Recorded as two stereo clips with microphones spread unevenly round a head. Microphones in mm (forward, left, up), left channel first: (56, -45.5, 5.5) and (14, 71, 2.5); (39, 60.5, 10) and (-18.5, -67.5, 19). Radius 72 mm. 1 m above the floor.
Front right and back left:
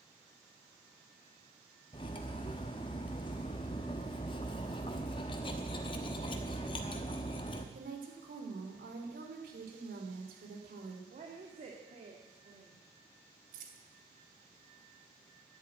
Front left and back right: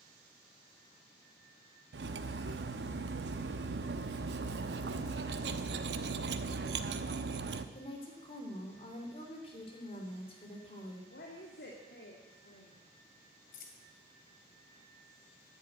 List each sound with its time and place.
1.9 s cutlery clinking: 130° right, 0.9 m
7.8 s a woman speaking: 120° left, 3.5 m
11.1 s a woman speaking: 75° left, 2.5 m
13.5 s a dropped coin: 100° left, 2.5 m